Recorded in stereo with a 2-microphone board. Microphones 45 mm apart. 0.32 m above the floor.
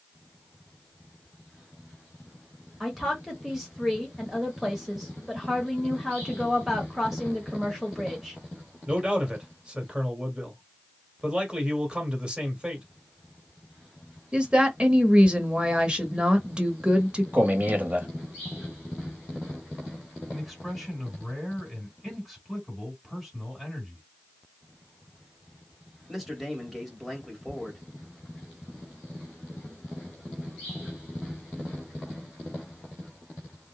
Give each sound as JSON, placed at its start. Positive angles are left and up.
{"t": 2.8, "sound": "a woman speaking", "side_deg": -5, "distance_m": 1.3}
{"t": 8.9, "sound": "a man speaking", "side_deg": -20, "distance_m": 1.7}
{"t": 14.3, "sound": "a woman speaking", "side_deg": -25, "distance_m": 1.1}
{"t": 17.3, "sound": "a man speaking", "side_deg": -40, "distance_m": 1.2}
{"t": 20.3, "sound": "a man speaking", "side_deg": -5, "distance_m": 2.5}
{"t": 26.1, "sound": "a man speaking", "side_deg": 0, "distance_m": 1.8}